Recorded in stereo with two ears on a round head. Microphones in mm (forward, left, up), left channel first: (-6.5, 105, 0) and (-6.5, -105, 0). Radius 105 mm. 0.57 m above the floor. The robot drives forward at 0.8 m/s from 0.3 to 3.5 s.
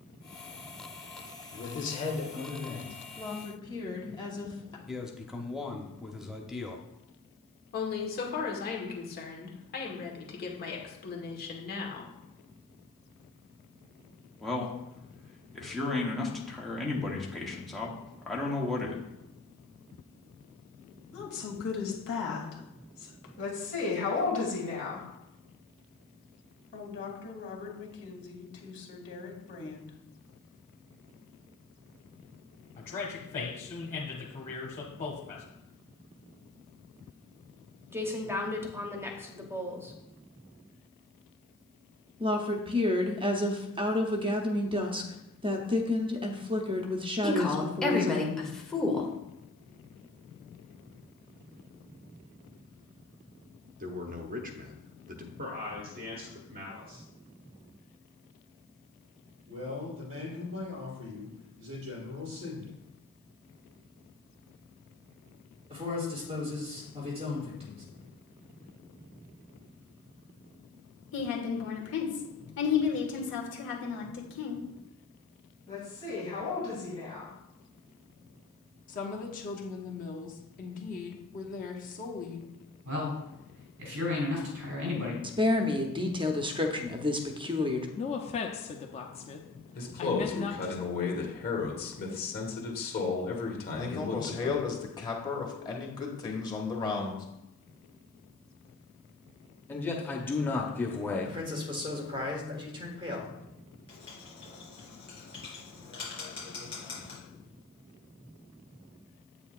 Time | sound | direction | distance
1.5 | a man speaking | 40° left (ahead or behind) | 1.9 m
3.2 | a woman speaking | 20° left (ahead or behind) | 1.4 m
4.9 | a man speaking | centre (ahead or behind) | 0.7 m
7.7 | a woman speaking | 40° left (ahead or behind) | 1.7 m
14.4 | a man speaking | centre (ahead or behind) | 1.2 m
21.1 | a woman speaking | 60° left (ahead or behind) | 2.5 m
23.4 | a woman speaking | 35° left (ahead or behind) | 3.5 m
26.7 | a woman speaking | 50° left (ahead or behind) | 2.0 m
32.8 | a man speaking | 30° left (ahead or behind) | 1.2 m
37.9 | a woman speaking | 10° right (ahead or behind) | 0.8 m
42.2 | a woman speaking | 20° right (ahead or behind) | 0.8 m
47.2 | a woman speaking | centre (ahead or behind) | 1.5 m
53.8 | a man speaking | 35° right (ahead or behind) | 0.9 m
55.4 | a man speaking | 40° right (ahead or behind) | 1.3 m
59.5 | a man speaking | 65° right (ahead or behind) | 4.5 m
65.7 | a man speaking | 25° right (ahead or behind) | 3.5 m
71.1 | a woman speaking | 55° left (ahead or behind) | 2 m
75.7 | a woman speaking | 20° left (ahead or behind) | 4 m
78.9 | a woman speaking | 35° left (ahead or behind) | 1.3 m
82.8 | a man speaking | 55° right (ahead or behind) | 3.5 m
85.2 | a woman speaking | 20° right (ahead or behind) | 0.7 m
88.0 | a woman speaking | 25° left (ahead or behind) | 0.6 m
89.8 | a man speaking | 40° left (ahead or behind) | 1.8 m
93.8 | a man speaking | 15° left (ahead or behind) | 1.3 m
99.7 | a man speaking | 10° left (ahead or behind) | 1.0 m
101.2 | a man speaking | 20° right (ahead or behind) | 1.5 m
103.9 | writing | 25° left (ahead or behind) | 4 m